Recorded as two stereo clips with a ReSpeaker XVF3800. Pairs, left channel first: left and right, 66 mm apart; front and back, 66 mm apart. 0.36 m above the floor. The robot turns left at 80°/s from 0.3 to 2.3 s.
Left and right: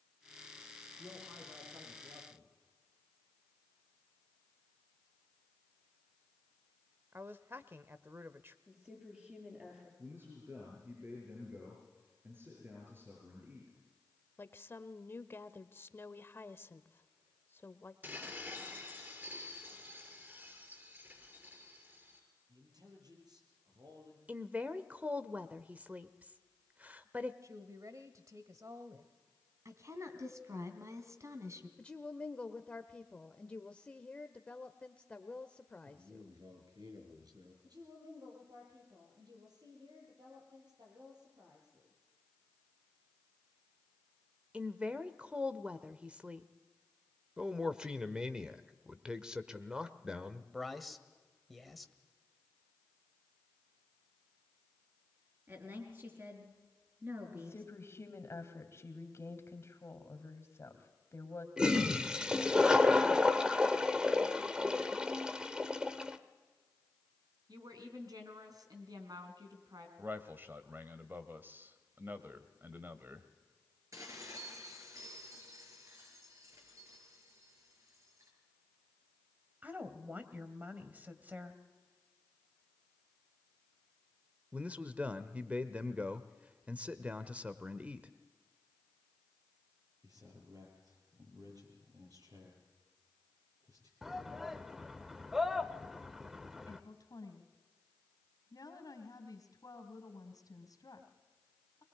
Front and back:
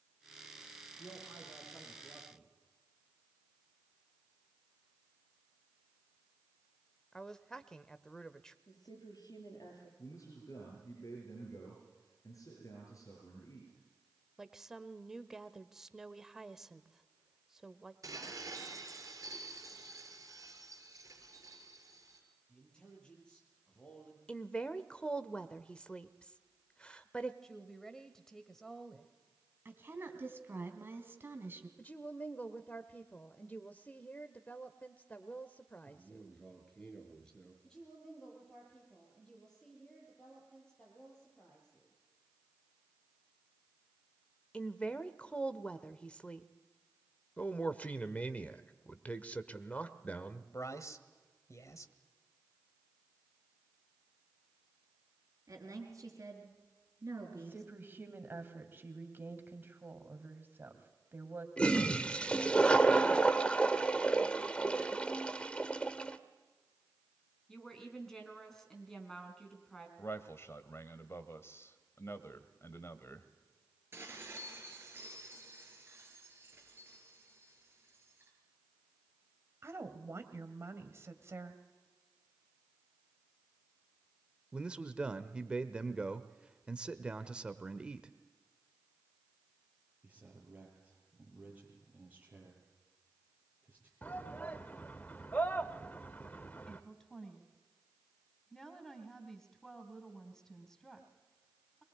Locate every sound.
1.0 s a man speaking: 10° left, 8.5 m; by 2.5 s 95° right, 8.5 m
7.1 s a man speaking: 75° right, 1.0 m
8.7 s a woman speaking: 20° right, 8 m
10.0 s a man speaking: 35° right, 7 m
14.4 s a woman speaking: 100° left, 1.1 m
18.0 s dishes clattering: 150° right, 5.5 m
22.5 s a man speaking: 75° right, 8 m
24.3 s a woman speaking: 55° right, 1.1 m
27.4 s a woman speaking: 85° right, 1.4 m
29.6 s a woman speaking: 130° right, 3 m
31.8 s a woman speaking: 35° left, 1.0 m
35.9 s a man speaking: 80° right, 6 m
37.6 s a woman speaking: 80° right, 9 m
44.5 s a woman speaking: 45° right, 1.1 m
47.4 s a man speaking: 30° right, 1.1 m
50.5 s a man speaking: straight ahead, 1.8 m
55.5 s a woman speaking: 145° right, 5 m
57.3 s a woman speaking: 130° left, 2.5 m
61.6 s a toilet flushing: 40° right, 1.1 m
67.5 s a woman speaking: 85° right, 4 m
70.0 s a man speaking: 40° right, 1.7 m
73.9 s dishes clattering: 125° right, 4.5 m
79.6 s a woman speaking: 150° right, 2 m
84.5 s a man speaking: 130° right, 1.0 m
90.0 s a man speaking: 115° right, 8.5 m
94.0 s a shout: 10° right, 0.8 m
96.7 s a woman speaking: 80° left, 3 m